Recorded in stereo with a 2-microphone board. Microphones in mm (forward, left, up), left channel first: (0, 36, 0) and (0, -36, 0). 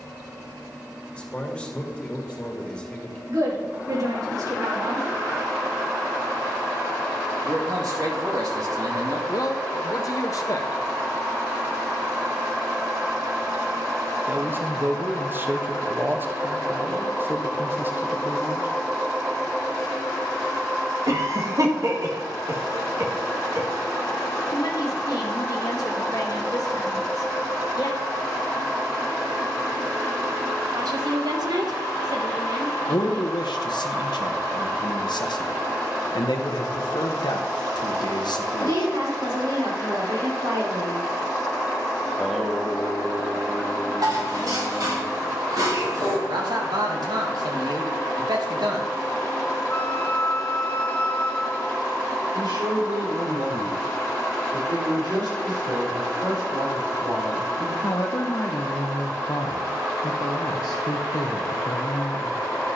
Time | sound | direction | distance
1.1 | a man speaking | 15° left (ahead or behind) | 2 m
3.3 | a woman speaking | 55° right (ahead or behind) | 3 m
7.5 | a man speaking | 60° right (ahead or behind) | 2 m
9.3 | a man speaking | 50° left (ahead or behind) | 1.2 m
14.3 | a man speaking | 30° right (ahead or behind) | 0.9 m
21.1 | a cough | 55° right (ahead or behind) | 1.9 m
24.5 | a woman speaking | 60° left (ahead or behind) | 1.8 m
30.7 | a woman speaking | 70° right (ahead or behind) | 1.5 m
32.9 | a man speaking | 85° left | 1.0 m
38.6 | a woman speaking | 80° right | 4 m
42.1 | singing | 5° right (ahead or behind) | 1.5 m
44.0 | dishes clattering | 65° right (ahead or behind) | 4.5 m
46.3 | a man speaking | 70° right (ahead or behind) | 2 m
49.7 | a flute | 30° left (ahead or behind) | 2.5 m
52.3 | a man speaking | 90° right | 5.5 m
57.8 | a woman speaking | 55° left (ahead or behind) | 0.9 m